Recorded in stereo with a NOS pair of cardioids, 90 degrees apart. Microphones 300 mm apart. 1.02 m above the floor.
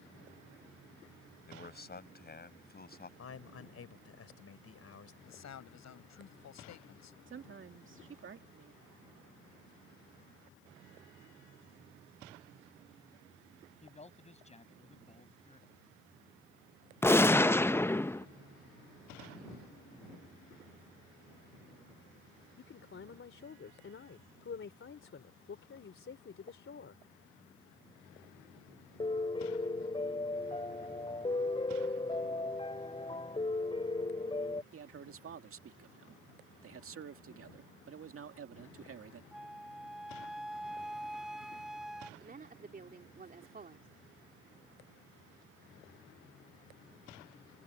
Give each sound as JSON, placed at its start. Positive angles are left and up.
{"t": 1.5, "sound": "a man speaking", "azimuth_deg": 30}
{"t": 3.2, "sound": "a man speaking", "azimuth_deg": 50}
{"t": 5.2, "sound": "a man speaking", "azimuth_deg": 60}
{"t": 7.3, "sound": "a woman speaking", "azimuth_deg": -40}
{"t": 13.8, "sound": "a man speaking", "azimuth_deg": 20}
{"t": 17.0, "sound": "a gunshot", "azimuth_deg": 10}
{"t": 22.6, "sound": "a man speaking", "azimuth_deg": 40}
{"t": 29.0, "sound": "a piano", "azimuth_deg": 15}
{"t": 34.7, "sound": "a man speaking", "azimuth_deg": -45}
{"t": 39.3, "sound": "a flute", "azimuth_deg": 0}
{"t": 42.2, "sound": "a woman speaking", "azimuth_deg": -30}